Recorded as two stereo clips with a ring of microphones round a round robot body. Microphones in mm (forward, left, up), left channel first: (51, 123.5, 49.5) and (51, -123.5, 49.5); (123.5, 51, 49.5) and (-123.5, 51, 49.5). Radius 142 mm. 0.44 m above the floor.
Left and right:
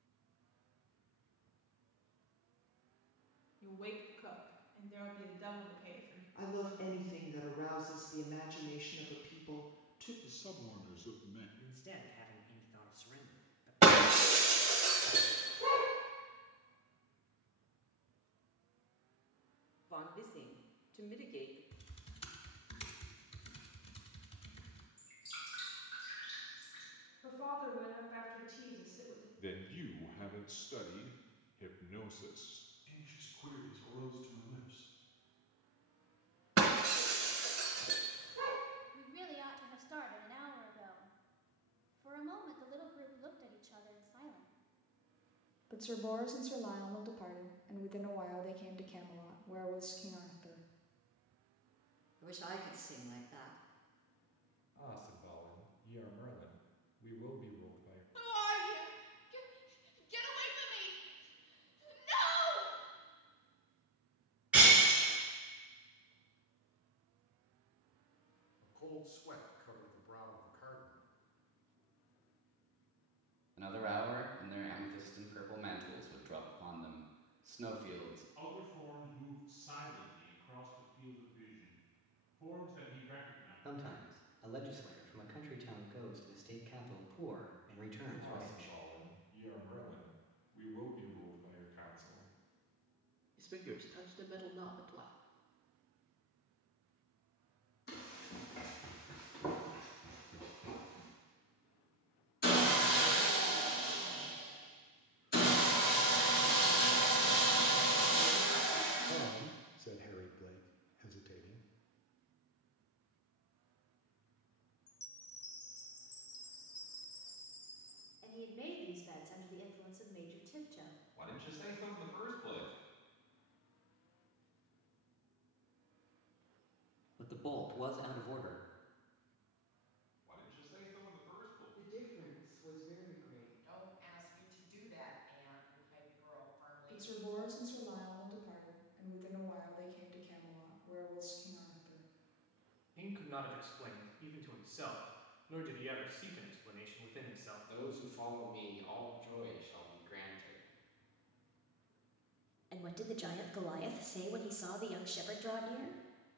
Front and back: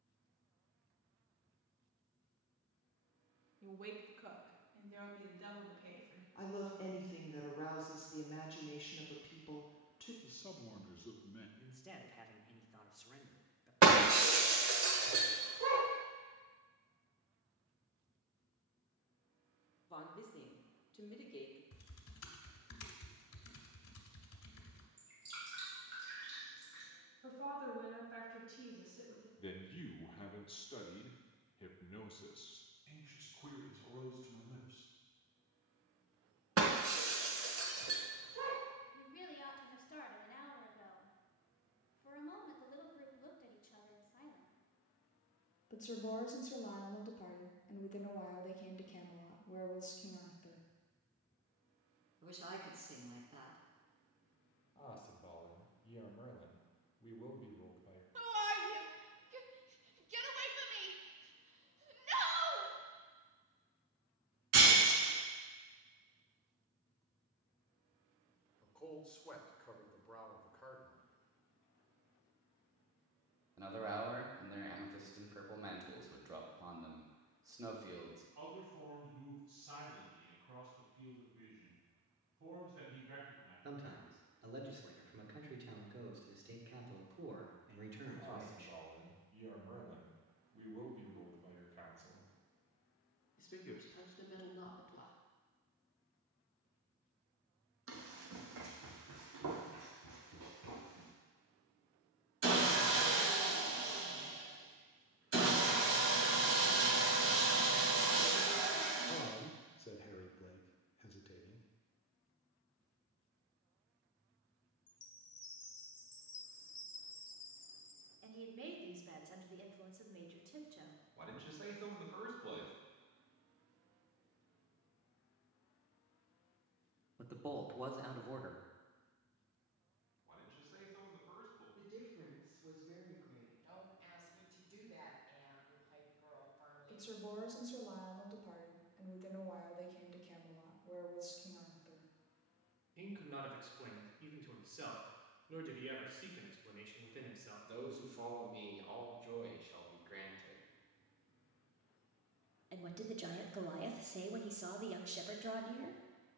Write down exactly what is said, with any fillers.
You'll wake the cook, and there'll be the devil to pay for I love anything that arouses the imagination of a people to the submourners of men. Instead of having any thought of surrender. But von Bissing to mitigate the Her father went up after tea to sit with Then you haven't studied hypnosis. Anxious queries arose to my lips. We really ought to have started an hour ago. For a moment, the little group looked at each other in silence. But Sir Bors and Sir Lionel departed, and within a while they came to Camelot, where was King Arthur. I wish I could sing like that. Ah, said Balin, ye are Merlin. We will be ruled by... Who are you? Get, get away from me! No! A cold sweat covered the brow of the cardinal. Another hour, and their amethyst and purple mantles would drop upon them. Snowfields. Other forms moved silently across the field of vision. Forms that he recognized. Sometimes, a legislator from a country town goes to the state capital poor and returns ah, rich. Balin, ye are Merlin. We will be ruled by your counsel. His fingers touched a metal knob and lock. Come, said Harry Blake, hesitating. And he had made these bets under the influence of Major Tifto. Why didn't you say so in the first place? But the bolt was out of order. Why didn't you say so in the first place? The difference was very great. Don't ask me to do that, Anne, replied the girl firmly. But Sir Bors and Sir Lionel departed, and within a while they came to Camelot, where was King Arthur. The king could not have explained, even to himself, nor did he ever seek an explanation within himself. Those who follow me, all joy shall be granted. And what did the giant Goliath say when he saw the young shepherd draw near?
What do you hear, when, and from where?
3.6 s a woman speaking: 130° left, 1.1 m; by 6.2 s 165° right, 2.5 m
6.3 s a woman speaking: 55° left, 1.0 m
10.2 s a man speaking: 70° left, 0.8 m
11.6 s a man speaking: 90° left, 1.1 m
13.8 s breaking glass: 155° right, 1.3 m
19.9 s a woman speaking: 55° left, 1.0 m
21.7 s typing on a keyboard: 20° left, 0.8 m
25.0 s dripping: 140° left, 3 m
27.2 s a woman speaking: 150° left, 2.5 m
29.4 s a man speaking: 55° left, 0.9 m
32.9 s a man speaking: 100° left, 2.5 m
36.6 s breaking glass: 135° right, 0.8 m
38.9 s a woman speaking: 25° right, 0.8 m
45.7 s a woman speaking: 5° left, 0.9 m
52.2 s a woman speaking: 125° right, 1.4 m
54.8 s a man speaking: 60° left, 1.2 m
58.1 s a shout: 135° left, 0.9 m
64.5 s breaking glass: 175° right, 1.0 m
68.6 s a man speaking: 85° left, 1.3 m
73.6 s a man speaking: 115° right, 1.0 m
78.3 s a man speaking: 175° left, 3 m
83.6 s a man speaking: straight behind, 1.5 m
88.2 s a man speaking: 120° left, 2 m
93.4 s a woman speaking: 30° right, 1.1 m
97.9 s running footsteps: 145° left, 1.4 m; by 101.1 s 170° right, 3 m
102.4 s sawing: 145° left, 2 m
109.1 s a man speaking: 55° left, 1.0 m
114.9 s a chime: 60° left, 0.8 m
118.2 s a woman speaking: 165° left, 1.2 m
121.2 s a man speaking: 150° left, 2 m
127.2 s a man speaking: 110° left, 0.9 m
130.2 s a man speaking: 160° left, 3 m
131.8 s a woman speaking: 155° left, 1.7 m
133.6 s a woman speaking: 115° left, 3 m
136.9 s a woman speaking: 90° left, 1.9 m
143.0 s a man speaking: 165° right, 1.4 m
147.7 s a man speaking: 140° left, 1.6 m
152.7 s a woman speaking: 175° left, 0.9 m